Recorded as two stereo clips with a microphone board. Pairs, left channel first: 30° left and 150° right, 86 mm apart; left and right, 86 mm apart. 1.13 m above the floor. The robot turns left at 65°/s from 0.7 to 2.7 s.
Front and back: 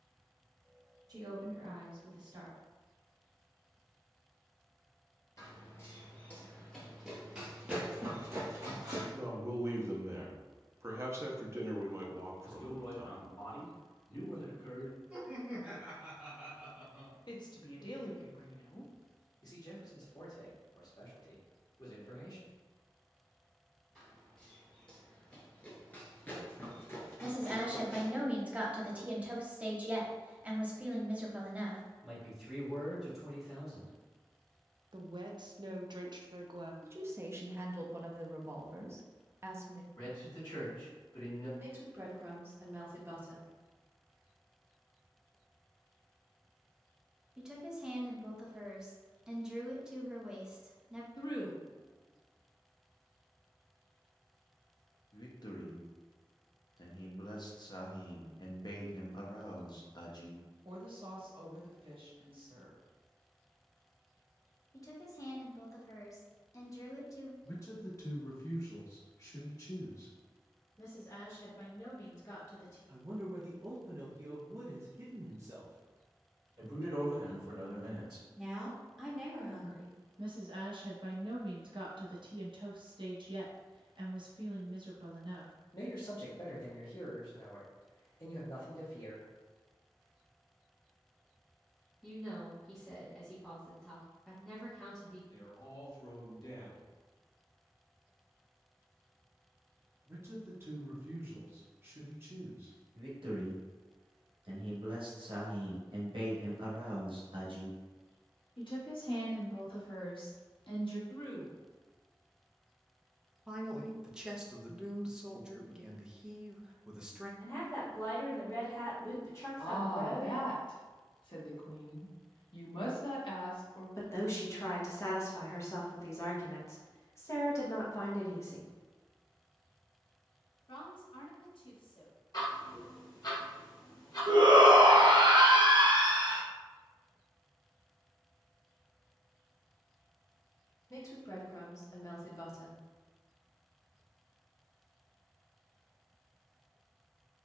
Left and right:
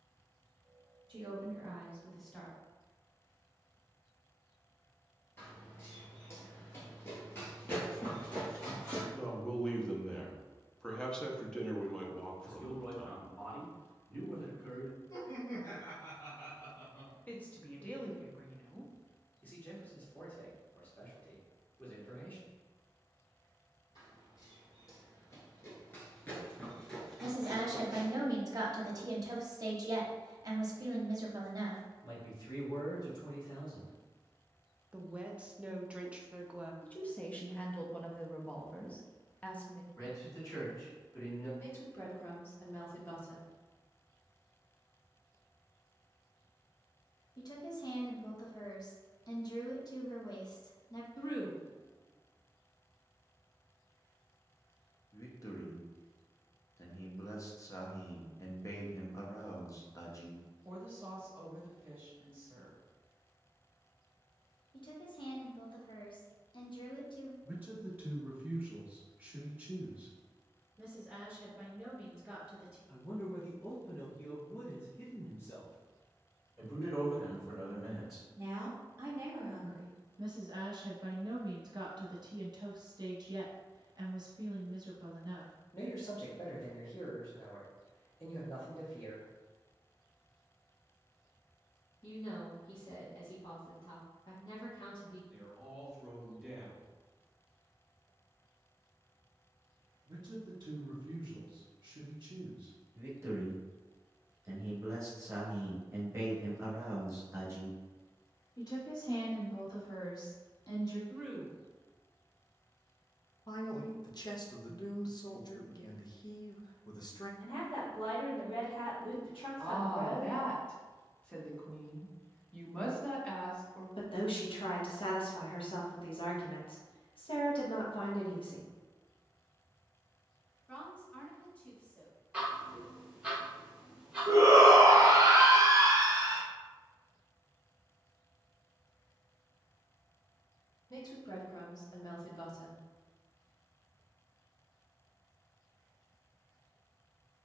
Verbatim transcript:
She opened her eyes with a start. No, we'll leave them there. Perhaps after dinner we might walk for a little time. Gilroy found the body, knew what had occurred. It's to be a daily paper, you know. You see, Jefferson's forte, or specialty, was information. Missus Ashe had by no means got to the tea and toast stage yet, and was feeling miserable enough. Might be three words or twenty thousand. The wet, snow-drenched burglar. Did you say she handled one of the revolvers? Asked Mick. Rented the church, but in no... Mixed with breadcrumbs and melted butter. He took his hand in both of hers and drew it to her waist. Never through. Victory. Then he blessed Sahib and bade him arouse Taji. Pour the sauce over the fish and serve. He took his hand in both of hers and drew it to... Which of the two refusals should he choose? Missus Ashe had by no means got to the tea. I wonder where the old Pinocchio would has hidden himself. I brooded over them for another minute. Now, I'm never hungry. Missus Ashe had by no means got to the tea and toast stage yet, and was feeling miserable enough. Know your subject better than your hearers, Howard. Then you have nothing to fear. You know, he said as he paused at the top, I've never counted the... They are all thrown down. Which of the two refusals should he choose? Victory. Then he blessed Sahib and bade him arouse Taji. He took his hand in both of hers and drew through. Finally, the chest of the doomed soldier began to heave with a strength. And have that blighter in the red hat loot the trucks down the road? Ah, that, said the Queen. You must not ask or... But though she tried to satisfy herself with these arguments, Sarah did not find it easy. Ron's Arnicle Tooth Soap. Mixed with breadcrumbs and melted butter.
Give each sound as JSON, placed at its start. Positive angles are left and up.
{"t": 1.1, "sound": "a woman speaking", "azimuth_deg": -110, "distance_m": 1.0}
{"t": 5.4, "sound": "running footsteps", "azimuth_deg": 45, "distance_m": 1.4}
{"t": 9.1, "sound": "a man speaking", "azimuth_deg": 165, "distance_m": 0.6}
{"t": 12.4, "sound": "a man speaking", "azimuth_deg": 25, "distance_m": 1.6}
{"t": 15.1, "sound": "laughter", "azimuth_deg": 135, "distance_m": 1.8}
{"t": 17.3, "sound": "a woman speaking", "azimuth_deg": 20, "distance_m": 0.7}
{"t": 19.4, "sound": "a man speaking", "azimuth_deg": 25, "distance_m": 1.0}
{"t": 23.9, "sound": "running footsteps", "azimuth_deg": 115, "distance_m": 1.7}
{"t": 27.2, "sound": "a woman speaking", "azimuth_deg": -85, "distance_m": 0.8}
{"t": 32.0, "sound": "a man speaking", "azimuth_deg": 125, "distance_m": 1.6}
{"t": 34.9, "sound": "a woman speaking", "azimuth_deg": -165, "distance_m": 0.5}
{"t": 36.8, "sound": "a woman speaking", "azimuth_deg": 160, "distance_m": 0.6}
{"t": 40.0, "sound": "a man speaking", "azimuth_deg": 40, "distance_m": 1.8}
{"t": 41.6, "sound": "a woman speaking", "azimuth_deg": 150, "distance_m": 1.1}
{"t": 47.4, "sound": "a woman speaking", "azimuth_deg": 125, "distance_m": 0.8}
{"t": 51.2, "sound": "a woman speaking", "azimuth_deg": 55, "distance_m": 0.6}
{"t": 55.1, "sound": "a man speaking", "azimuth_deg": 45, "distance_m": 0.7}
{"t": 60.6, "sound": "a woman speaking", "azimuth_deg": -155, "distance_m": 1.3}
{"t": 64.7, "sound": "a woman speaking", "azimuth_deg": 75, "distance_m": 0.8}
{"t": 67.4, "sound": "a man speaking", "azimuth_deg": -20, "distance_m": 1.4}
{"t": 70.8, "sound": "a woman speaking", "azimuth_deg": -15, "distance_m": 1.4}
{"t": 72.9, "sound": "a man speaking", "azimuth_deg": 155, "distance_m": 0.6}
{"t": 76.6, "sound": "a man speaking", "azimuth_deg": -175, "distance_m": 1.9}
{"t": 78.4, "sound": "a woman speaking", "azimuth_deg": -55, "distance_m": 0.6}
{"t": 80.2, "sound": "a woman speaking", "azimuth_deg": -125, "distance_m": 0.9}
{"t": 85.7, "sound": "a man speaking", "azimuth_deg": 40, "distance_m": 0.9}
{"t": 92.0, "sound": "a woman speaking", "azimuth_deg": 125, "distance_m": 1.0}
{"t": 95.3, "sound": "a man speaking", "azimuth_deg": -5, "distance_m": 0.9}
{"t": 100.1, "sound": "a man speaking", "azimuth_deg": -100, "distance_m": 0.9}
{"t": 103.0, "sound": "a man speaking", "azimuth_deg": -145, "distance_m": 1.0}
{"t": 108.6, "sound": "a woman speaking", "azimuth_deg": 50, "distance_m": 1.4}
{"t": 111.1, "sound": "a woman speaking", "azimuth_deg": 0, "distance_m": 1.4}
{"t": 113.5, "sound": "a man speaking", "azimuth_deg": 125, "distance_m": 0.6}
{"t": 117.4, "sound": "a woman speaking", "azimuth_deg": 85, "distance_m": 1.4}
{"t": 119.6, "sound": "a woman speaking", "azimuth_deg": 15, "distance_m": 0.9}
{"t": 124.0, "sound": "a woman speaking", "azimuth_deg": 85, "distance_m": 0.9}
{"t": 130.7, "sound": "a woman speaking", "azimuth_deg": 15, "distance_m": 0.9}
{"t": 132.3, "sound": "ticking", "azimuth_deg": -10, "distance_m": 1.0}
{"t": 134.3, "sound": "a shout", "azimuth_deg": -140, "distance_m": 0.8}
{"t": 140.9, "sound": "a woman speaking", "azimuth_deg": 70, "distance_m": 0.9}